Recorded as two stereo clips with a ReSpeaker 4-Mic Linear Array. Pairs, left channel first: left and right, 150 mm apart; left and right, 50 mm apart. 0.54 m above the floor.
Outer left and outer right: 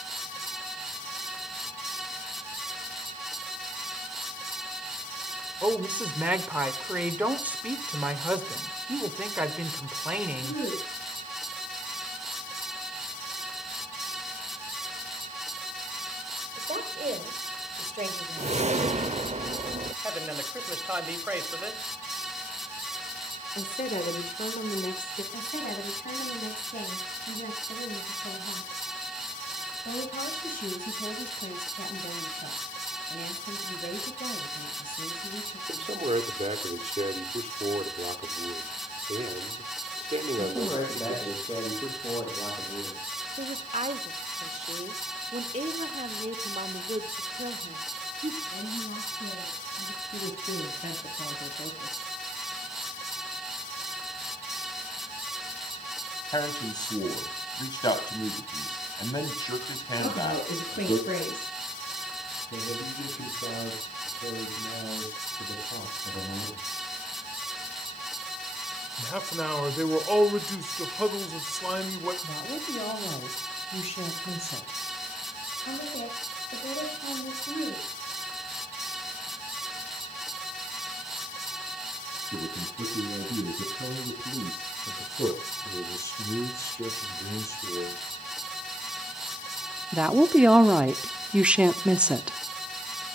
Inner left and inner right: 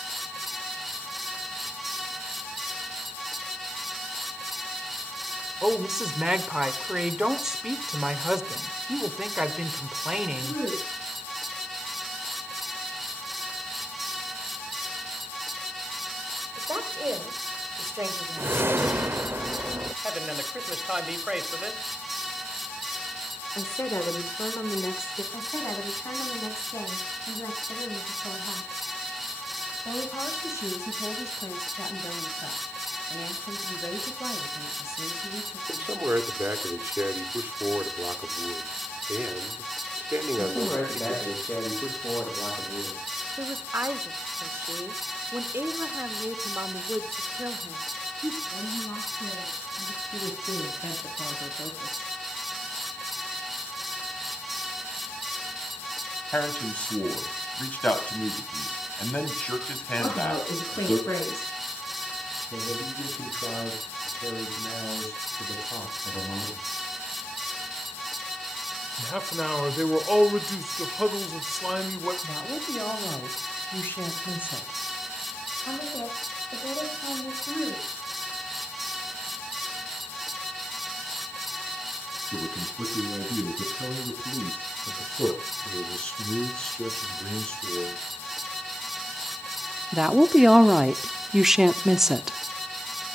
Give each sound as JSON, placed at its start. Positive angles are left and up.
{"t": 5.6, "sound": "a woman speaking", "side_deg": -10, "distance_m": 2.0}
{"t": 10.4, "sound": "a woman speaking", "side_deg": 70, "distance_m": 7.5}
{"t": 16.6, "sound": "a woman speaking", "side_deg": -50, "distance_m": 2.5}
{"t": 18.4, "sound": "a whoosh", "side_deg": -50, "distance_m": 0.5}
{"t": 20.0, "sound": "a man speaking", "side_deg": -10, "distance_m": 2.0}
{"t": 23.6, "sound": "a woman speaking", "side_deg": 60, "distance_m": 1.8}
{"t": 25.3, "sound": "a woman speaking", "side_deg": 70, "distance_m": 5.0}
{"t": 29.9, "sound": "a woman speaking", "side_deg": 70, "distance_m": 3.5}
{"t": 35.7, "sound": "a man speaking", "side_deg": -45, "distance_m": 1.7}
{"t": 40.4, "sound": "a man speaking", "side_deg": 35, "distance_m": 6.0}
{"t": 43.4, "sound": "a woman speaking", "side_deg": -50, "distance_m": 1.8}
{"t": 48.5, "sound": "a woman speaking", "side_deg": 70, "distance_m": 4.5}
{"t": 50.1, "sound": "a woman speaking", "side_deg": 55, "distance_m": 7.0}
{"t": 56.3, "sound": "a man speaking", "side_deg": 30, "distance_m": 3.0}
{"t": 60.0, "sound": "a woman speaking", "side_deg": 70, "distance_m": 7.5}
{"t": 62.5, "sound": "a man speaking", "side_deg": 70, "distance_m": 4.5}
{"t": 69.0, "sound": "a man speaking", "side_deg": 0, "distance_m": 1.5}
{"t": 72.2, "sound": "a woman speaking", "side_deg": 45, "distance_m": 3.5}
{"t": 75.7, "sound": "a woman speaking", "side_deg": 65, "distance_m": 4.5}
{"t": 77.4, "sound": "a woman speaking", "side_deg": 65, "distance_m": 9.5}
{"t": 82.3, "sound": "a man speaking", "side_deg": -40, "distance_m": 5.0}
{"t": 84.9, "sound": "a man speaking", "side_deg": 20, "distance_m": 6.0}
{"t": 89.9, "sound": "a woman speaking", "side_deg": -10, "distance_m": 0.7}